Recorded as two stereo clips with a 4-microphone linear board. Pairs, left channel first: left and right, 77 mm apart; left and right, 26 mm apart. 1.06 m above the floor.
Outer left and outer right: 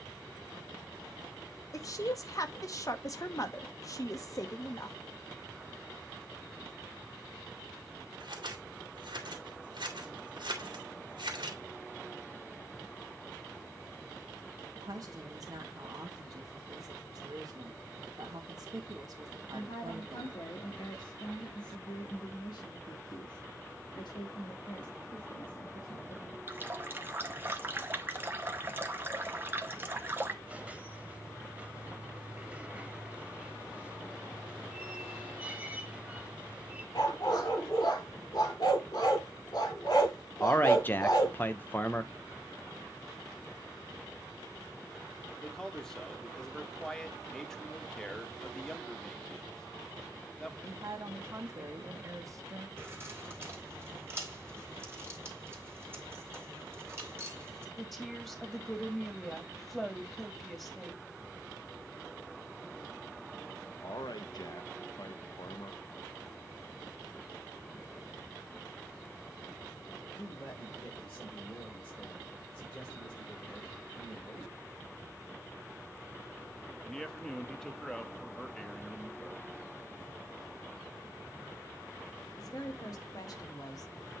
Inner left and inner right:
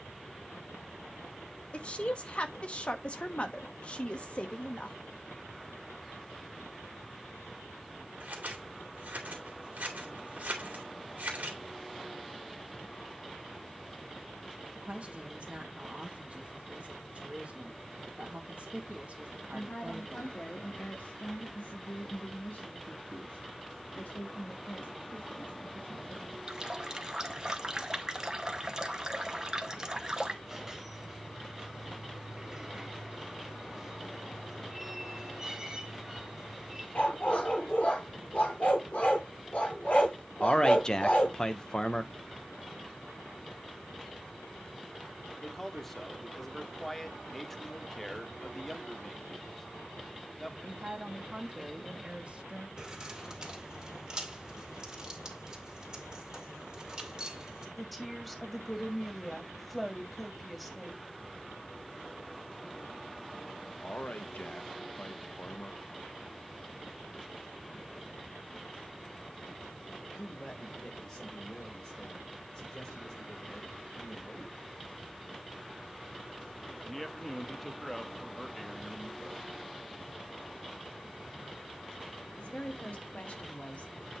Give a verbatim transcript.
If she is half as sharp as her mother, she is saving enough. The question is not how often do you think it is a futurism, but how conspicuous was the part played. On the contrary, an air expanded and severe indignation with the accused, portrayed from the place of truthfulness and personal evidence. All right, Jack, replied the farmer. They called her so because of her quiet, matronly care of the younger Mayfields. Yep. And had, on the contrary, an air of strength. The tears of the good Amelia flowed copiously. All right, Jack, replied the farmer. You let him think of something more instead, suggested Mister Whittaker. You know? In the afternoon, he took her out for her airing in the garden. His very first question was,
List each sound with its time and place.
1.7 s a woman speaking: 50° left (ahead or behind), 0.9 m
8.2 s scissors: 75° right (ahead or behind), 2.5 m
14.8 s a woman speaking: 50° right (ahead or behind), 1.7 m
19.5 s a woman speaking: 70° left (ahead or behind), 1.7 m
26.5 s a running tap: 30° right (ahead or behind), 1.0 m
30.4 s a squeak: 20° right (ahead or behind), 0.9 m
37.0 s a dog barking: 55° left (ahead or behind), 3 m
40.4 s a man speaking: 25° left (ahead or behind), 0.9 m
45.4 s a man speaking: 5° left (ahead or behind), 1.4 m
50.6 s a woman speaking: 45° right (ahead or behind), 1.3 m
52.8 s keys jangling: 30° right (ahead or behind), 2 m
57.8 s a woman speaking: centre (ahead or behind), 1.9 m
63.8 s a man speaking: 65° left (ahead or behind), 1.1 m
70.2 s a man speaking: 30° left (ahead or behind), 4 m
76.8 s a man speaking: 10° left (ahead or behind), 1.1 m
82.4 s a woman speaking: 50° left (ahead or behind), 2 m